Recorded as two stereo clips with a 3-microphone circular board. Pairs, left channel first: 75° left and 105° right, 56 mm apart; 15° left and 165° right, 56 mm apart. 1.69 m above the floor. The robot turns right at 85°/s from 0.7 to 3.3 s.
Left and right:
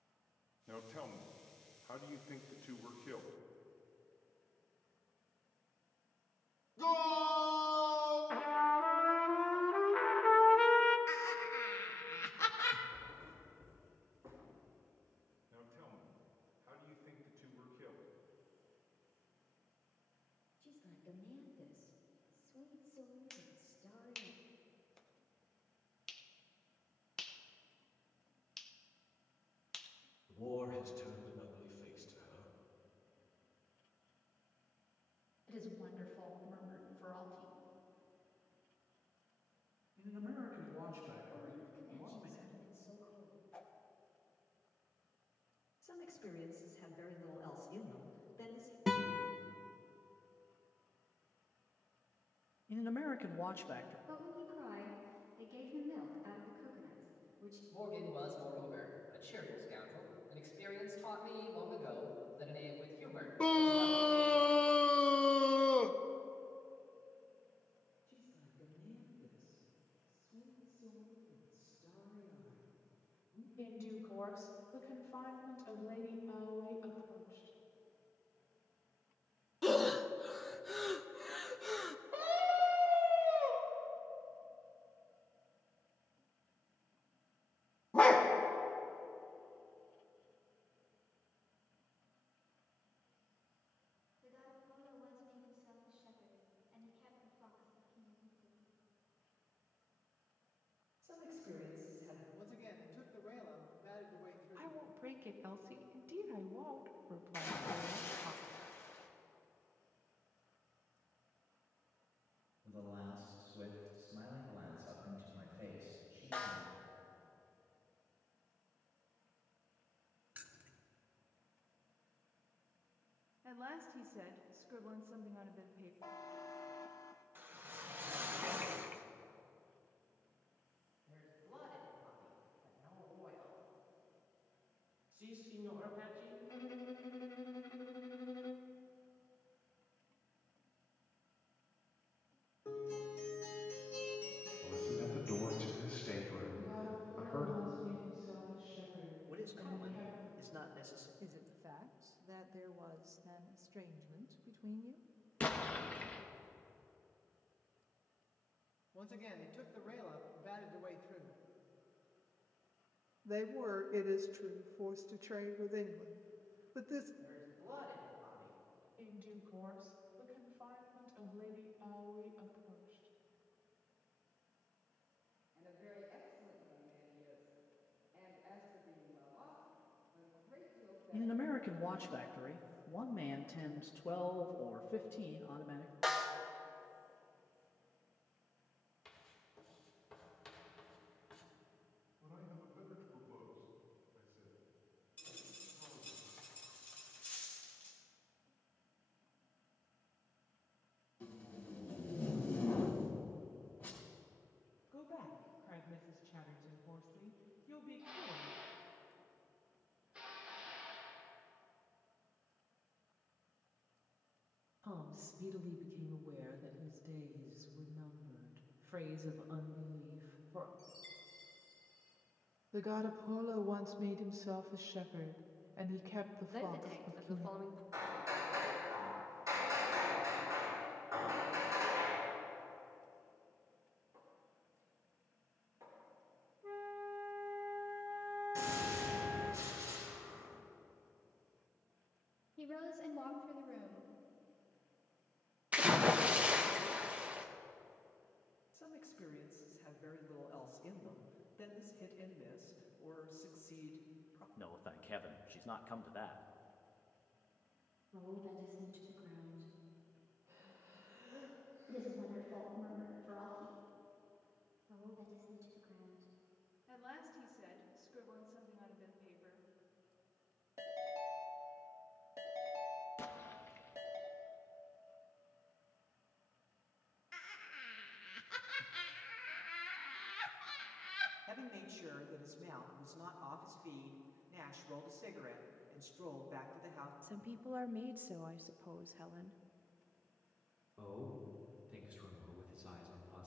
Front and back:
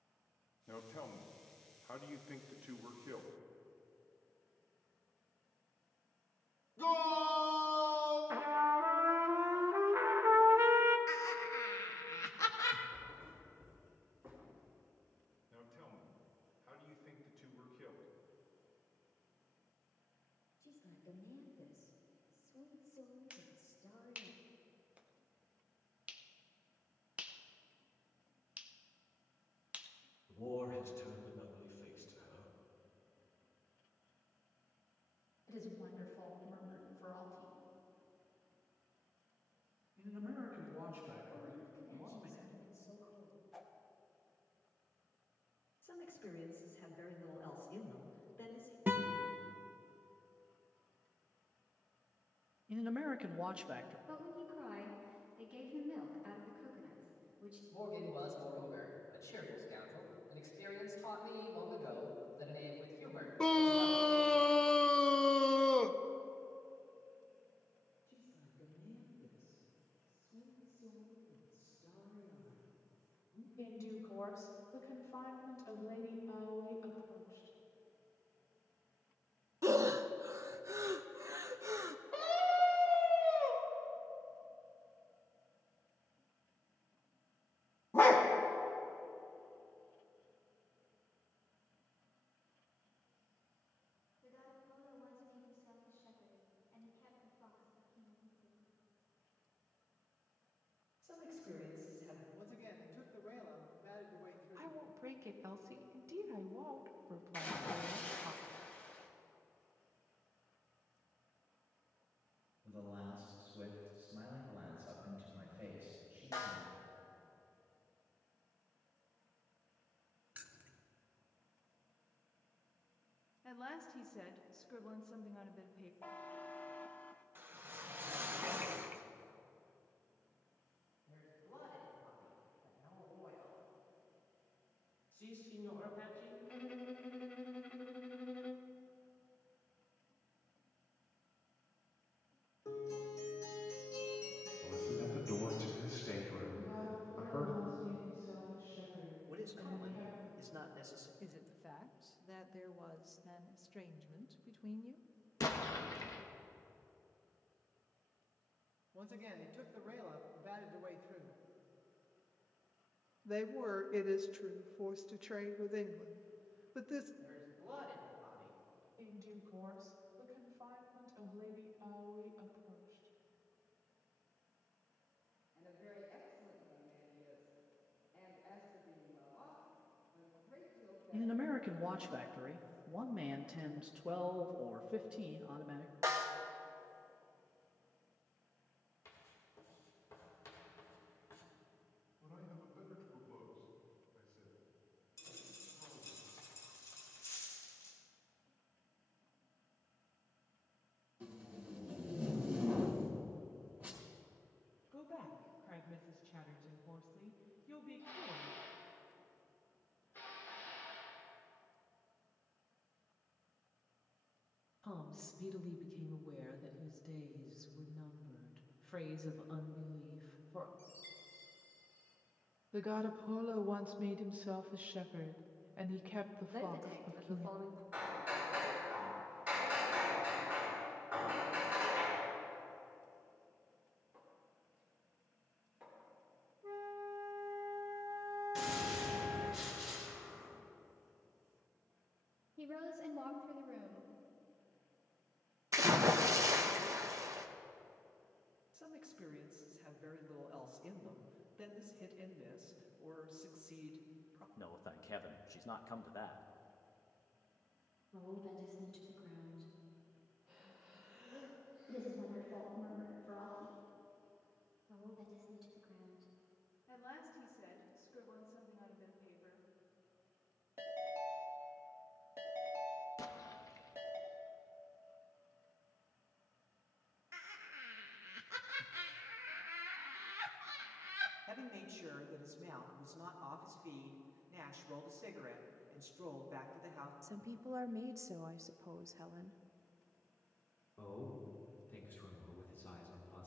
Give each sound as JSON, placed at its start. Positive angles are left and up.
{"t": 0.7, "sound": "a man speaking", "azimuth_deg": -35, "distance_m": 1.1}
{"t": 6.8, "sound": "a shout", "azimuth_deg": 60, "distance_m": 3.0}
{"t": 8.3, "sound": "a trumpet", "azimuth_deg": 155, "distance_m": 0.7}
{"t": 11.1, "sound": "laughter", "azimuth_deg": 40, "distance_m": 1.3}
{"t": 12.9, "sound": "a thud", "azimuth_deg": -110, "distance_m": 4.0}
{"t": 15.5, "sound": "a man speaking", "azimuth_deg": -80, "distance_m": 3.0}
{"t": 20.6, "sound": "a woman speaking", "azimuth_deg": 20, "distance_m": 5.0}
{"t": 23.3, "sound": "a finger snap", "azimuth_deg": 150, "distance_m": 0.8}
{"t": 30.3, "sound": "a man speaking", "azimuth_deg": 50, "distance_m": 4.0}
{"t": 35.5, "sound": "a woman speaking", "azimuth_deg": 5, "distance_m": 5.5}
{"t": 40.0, "sound": "a man speaking", "azimuth_deg": -125, "distance_m": 3.0}
{"t": 41.3, "sound": "a woman speaking", "azimuth_deg": 35, "distance_m": 4.0}
{"t": 43.5, "sound": "a whoosh", "azimuth_deg": 105, "distance_m": 1.0}
{"t": 45.8, "sound": "a man speaking", "azimuth_deg": 60, "distance_m": 3.5}
{"t": 48.9, "sound": "a guitar", "azimuth_deg": 175, "distance_m": 1.0}
{"t": 52.7, "sound": "a man speaking", "azimuth_deg": 120, "distance_m": 0.7}
{"t": 54.1, "sound": "a woman speaking", "azimuth_deg": -100, "distance_m": 2.0}
{"t": 57.7, "sound": "a man speaking", "azimuth_deg": 25, "distance_m": 5.5}
{"t": 63.4, "sound": "a scream", "azimuth_deg": 65, "distance_m": 0.5}
{"t": 68.1, "sound": "a woman speaking", "azimuth_deg": 35, "distance_m": 3.0}
{"t": 73.6, "sound": "a woman speaking", "azimuth_deg": 40, "distance_m": 3.5}
{"t": 79.6, "sound": "breathing", "azimuth_deg": 165, "distance_m": 0.5}
{"t": 82.1, "sound": "a scream", "azimuth_deg": -55, "distance_m": 3.5}
{"t": 87.9, "sound": "a dog barking", "azimuth_deg": 20, "distance_m": 1.4}
{"t": 94.2, "sound": "a woman speaking", "azimuth_deg": -30, "distance_m": 3.5}
{"t": 101.0, "sound": "a man speaking", "azimuth_deg": -90, "distance_m": 4.0}
{"t": 102.3, "sound": "a man speaking", "azimuth_deg": 50, "distance_m": 3.0}
{"t": 104.5, "sound": "a woman speaking", "azimuth_deg": -145, "distance_m": 1.0}
{"t": 107.3, "sound": "a splash", "azimuth_deg": 60, "distance_m": 1.3}
{"t": 112.6, "sound": "a man speaking", "azimuth_deg": -115, "distance_m": 3.5}
{"t": 116.3, "sound": "a snare drum", "azimuth_deg": 10, "distance_m": 1.8}
{"t": 120.3, "sound": "keys jangling", "azimuth_deg": -135, "distance_m": 0.6}
{"t": 123.4, "sound": "a woman speaking", "azimuth_deg": -65, "distance_m": 0.8}
{"t": 126.0, "sound": "a buzzer", "azimuth_deg": 75, "distance_m": 0.5}
{"t": 127.3, "sound": "a whoosh", "azimuth_deg": -135, "distance_m": 0.7}
{"t": 131.1, "sound": "a woman speaking", "azimuth_deg": -20, "distance_m": 5.0}
{"t": 135.1, "sound": "a man speaking", "azimuth_deg": -45, "distance_m": 5.5}
{"t": 136.5, "sound": "a violin", "azimuth_deg": 85, "distance_m": 0.7}
{"t": 142.7, "sound": "a guitar", "azimuth_deg": 30, "distance_m": 4.5}
{"t": 144.6, "sound": "a man speaking", "azimuth_deg": 15, "distance_m": 2.0}
{"t": 146.5, "sound": "a woman speaking", "azimuth_deg": -25, "distance_m": 5.5}
{"t": 149.3, "sound": "a man speaking", "azimuth_deg": -145, "distance_m": 1.6}
{"t": 151.2, "sound": "a woman speaking", "azimuth_deg": -75, "distance_m": 0.7}
{"t": 155.4, "sound": "an explosion", "azimuth_deg": 15, "distance_m": 1.1}
{"t": 158.9, "sound": "a man speaking", "azimuth_deg": 140, "distance_m": 1.5}
{"t": 163.2, "sound": "a woman speaking", "azimuth_deg": -90, "distance_m": 0.7}
{"t": 167.2, "sound": "a woman speaking", "azimuth_deg": -95, "distance_m": 4.5}
{"t": 169.0, "sound": "a woman speaking", "azimuth_deg": -160, "distance_m": 2.0}
{"t": 175.6, "sound": "a woman speaking", "azimuth_deg": -45, "distance_m": 2.5}
{"t": 181.1, "sound": "a man speaking", "azimuth_deg": 120, "distance_m": 0.7}
{"t": 186.0, "sound": "a snare drum", "azimuth_deg": 170, "distance_m": 1.2}
{"t": 189.1, "sound": "writing", "azimuth_deg": 0, "distance_m": 2.0}
{"t": 192.2, "sound": "a man speaking", "azimuth_deg": -55, "distance_m": 6.0}
{"t": 195.2, "sound": "a dropped coin", "azimuth_deg": 15, "distance_m": 2.5}
{"t": 201.2, "sound": "tape being pulled", "azimuth_deg": 135, "distance_m": 3.0}
{"t": 204.9, "sound": "a woman speaking", "azimuth_deg": 75, "distance_m": 1.3}
{"t": 208.0, "sound": "dishes clattering", "azimuth_deg": -35, "distance_m": 3.5}
{"t": 214.8, "sound": "a woman speaking", "azimuth_deg": -65, "distance_m": 1.5}
{"t": 220.8, "sound": "a chime", "azimuth_deg": 60, "distance_m": 3.0}
{"t": 222.7, "sound": "a woman speaking", "azimuth_deg": -105, "distance_m": 0.8}
{"t": 226.5, "sound": "a woman speaking", "azimuth_deg": 175, "distance_m": 1.4}
{"t": 227.9, "sound": "hammering", "azimuth_deg": -100, "distance_m": 5.0}
{"t": 234.1, "sound": "a clink", "azimuth_deg": -95, "distance_m": 4.0}
{"t": 236.6, "sound": "a flute", "azimuth_deg": -155, "distance_m": 0.7}
{"t": 238.6, "sound": "a gunshot", "azimuth_deg": -85, "distance_m": 5.0}
{"t": 242.6, "sound": "a woman speaking", "azimuth_deg": 150, "distance_m": 1.9}
{"t": 245.7, "sound": "a splash", "azimuth_deg": -165, "distance_m": 0.8}
{"t": 248.7, "sound": "a man speaking", "azimuth_deg": 120, "distance_m": 1.4}
{"t": 254.6, "sound": "a man speaking", "azimuth_deg": 20, "distance_m": 0.8}
{"t": 258.1, "sound": "a woman speaking", "azimuth_deg": -65, "distance_m": 3.0}
{"t": 260.5, "sound": "breathing", "azimuth_deg": -85, "distance_m": 4.5}
{"t": 261.9, "sound": "a woman speaking", "azimuth_deg": -30, "distance_m": 3.5}
{"t": 264.9, "sound": "a woman speaking", "azimuth_deg": -80, "distance_m": 3.5}
{"t": 266.9, "sound": "a woman speaking", "azimuth_deg": -15, "distance_m": 3.0}
{"t": 270.8, "sound": "a ringtone", "azimuth_deg": -125, "distance_m": 2.0}
{"t": 273.2, "sound": "an explosion", "azimuth_deg": 30, "distance_m": 0.7}
{"t": 277.3, "sound": "laughter", "azimuth_deg": 155, "distance_m": 0.6}
{"t": 281.5, "sound": "a man speaking", "azimuth_deg": -135, "distance_m": 1.4}
{"t": 287.2, "sound": "a woman speaking", "azimuth_deg": -155, "distance_m": 0.5}
{"t": 291.0, "sound": "a man speaking", "azimuth_deg": -40, "distance_m": 2.5}